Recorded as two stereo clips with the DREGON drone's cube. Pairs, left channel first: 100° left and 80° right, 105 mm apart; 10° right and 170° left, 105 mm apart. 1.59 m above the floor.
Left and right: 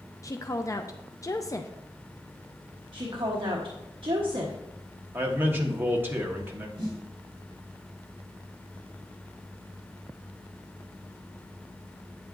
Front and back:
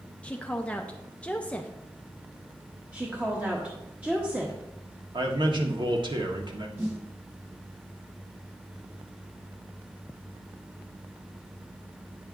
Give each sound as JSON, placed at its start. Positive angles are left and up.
{"t": 0.2, "sound": "a woman speaking", "azimuth_deg": 60, "distance_m": 0.5}
{"t": 2.9, "sound": "a woman speaking", "azimuth_deg": -115, "distance_m": 1.1}
{"t": 5.1, "sound": "a man speaking", "azimuth_deg": -150, "distance_m": 1.3}
{"t": 6.8, "sound": "a snare drum", "azimuth_deg": -120, "distance_m": 4.0}